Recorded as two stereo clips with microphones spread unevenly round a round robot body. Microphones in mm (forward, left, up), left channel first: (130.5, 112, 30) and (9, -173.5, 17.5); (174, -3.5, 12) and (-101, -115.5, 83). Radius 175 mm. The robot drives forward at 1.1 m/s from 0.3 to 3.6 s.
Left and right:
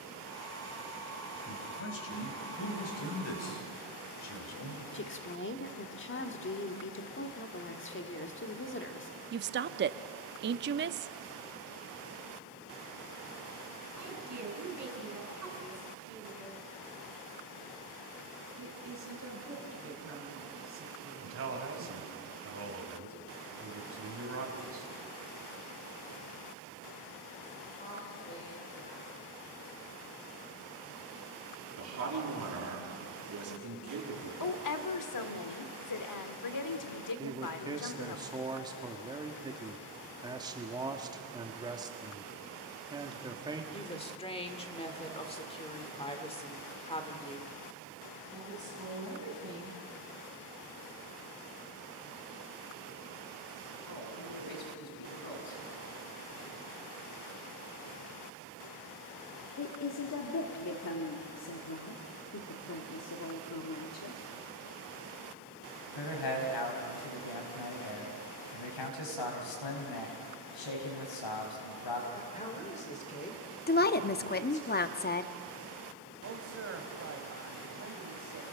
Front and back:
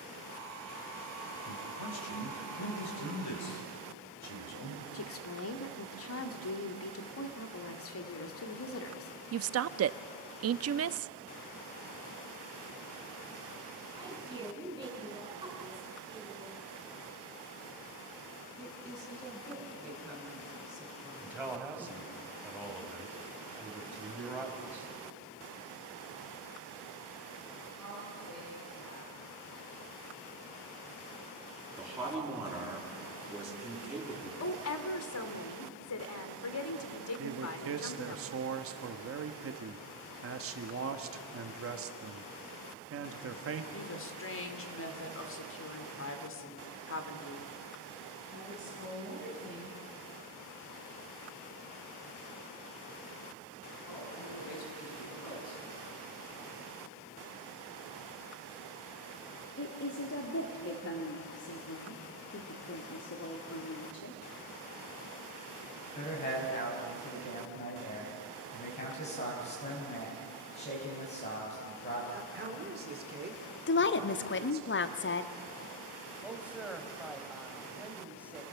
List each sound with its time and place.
1.5 s a man speaking: 20° left, 5 m; by 4.8 s 35° left, 3 m
4.9 s a woman speaking: 20° left, 1.6 m
9.3 s a woman speaking: 130° right, 0.6 m
13.9 s a woman speaking: 80° right, 7 m
18.6 s a woman speaking: 65° right, 7 m
21.2 s a man speaking: 70° right, 4 m
27.8 s a woman speaking: straight ahead, 7.5 m
31.8 s a man speaking: 75° right, 7.5 m
34.4 s a woman speaking: 50° left, 1.6 m
37.2 s a man speaking: 175° right, 1.4 m
43.7 s a woman speaking: 5° right, 2 m
48.3 s a woman speaking: 35° right, 5.5 m
53.9 s a man speaking: 65° left, 5.5 m
59.6 s a woman speaking: 45° left, 1.7 m
66.0 s a man speaking: 90° left, 4.5 m
72.1 s a man speaking: 135° left, 2.5 m
73.7 s a woman speaking: 15° left, 0.8 m
76.2 s a man speaking: 70° right, 3 m